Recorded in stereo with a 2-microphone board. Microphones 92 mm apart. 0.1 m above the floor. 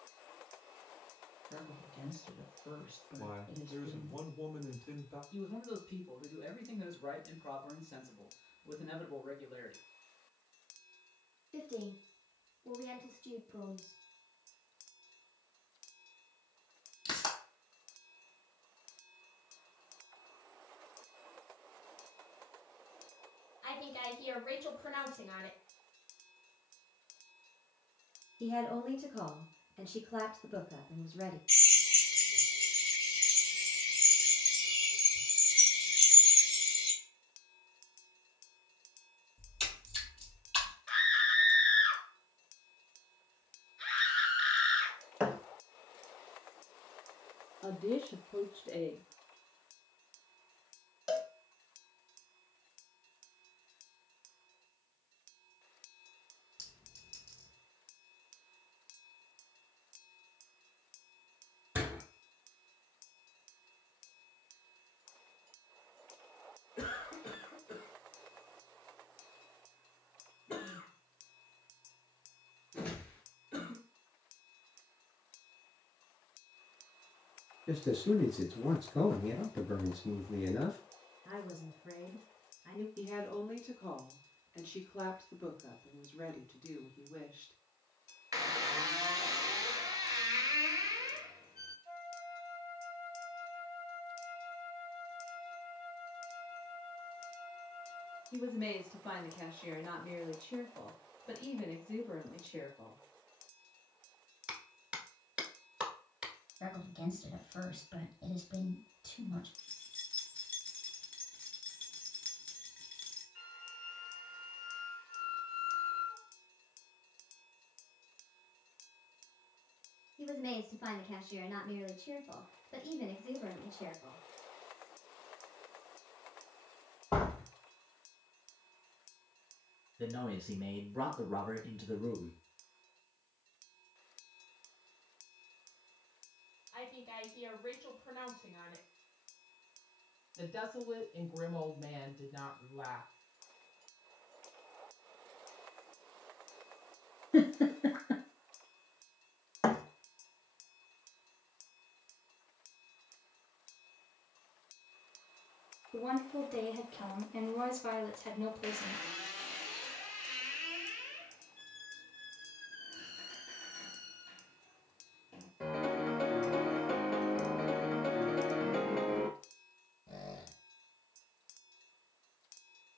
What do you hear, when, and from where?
1.5 s a woman speaking: 5° left (ahead or behind), 1.6 m; by 4.2 s 30° left (ahead or behind), 1.3 m
3.2 s a man speaking: 40° left (ahead or behind), 1.8 m
5.3 s a man speaking: 35° left (ahead or behind), 1.4 m
11.5 s a woman speaking: 20° right (ahead or behind), 1.2 m
17.1 s a pop: 55° left (ahead or behind), 1.3 m
23.6 s a woman speaking: 40° left (ahead or behind), 2 m
28.4 s a woman speaking: 10° right (ahead or behind), 1.7 m
31.5 s a drill: 40° left (ahead or behind), 1.2 m
39.4 s a splash: 5° left (ahead or behind), 1.3 m
40.9 s a scream: 10° left (ahead or behind), 1.1 m
45.2 s a thud: 15° right (ahead or behind), 0.8 m
47.6 s a woman speaking: 25° left (ahead or behind), 1.1 m
51.1 s a cowbell: 5° right (ahead or behind), 0.7 m
56.6 s a clink: 30° left (ahead or behind), 1.4 m
61.8 s a door slam: 20° right (ahead or behind), 0.8 m
66.8 s a cough: 10° left (ahead or behind), 1.7 m
72.7 s a whoosh: 15° left (ahead or behind), 1.1 m
77.7 s a man speaking: 5° left (ahead or behind), 1.3 m
81.2 s a woman speaking: 15° right (ahead or behind), 1.5 m
83.0 s a woman speaking: 30° left (ahead or behind), 1.3 m
88.3 s a squeak: 45° right (ahead or behind), 0.7 m
91.8 s a flute: 20° left (ahead or behind), 1.0 m
98.3 s a woman speaking: 15° left (ahead or behind), 1.9 m
104.5 s a clap: 10° right (ahead or behind), 1.0 m
106.6 s a woman speaking: 45° left (ahead or behind), 1.9 m
109.6 s keys jangling: 10° left (ahead or behind), 0.8 m
113.3 s a flute: 5° left (ahead or behind), 1.6 m
120.2 s a woman speaking: 30° left (ahead or behind), 2.0 m
127.1 s a door slam: 15° left (ahead or behind), 1.6 m
130.0 s a man speaking: 20° right (ahead or behind), 1.7 m
136.7 s a woman speaking: 45° left (ahead or behind), 1.9 m
140.4 s a woman speaking: 20° left (ahead or behind), 2 m
147.3 s a giggle: 35° left (ahead or behind), 0.8 m
149.6 s a thud: 40° left (ahead or behind), 0.5 m
155.9 s a woman speaking: 5° left (ahead or behind), 1.8 m
158.6 s a squeak: 15° left (ahead or behind), 1.3 m
165.6 s a piano: centre (ahead or behind), 0.7 m
170.1 s a squeak: 55° left (ahead or behind), 1.7 m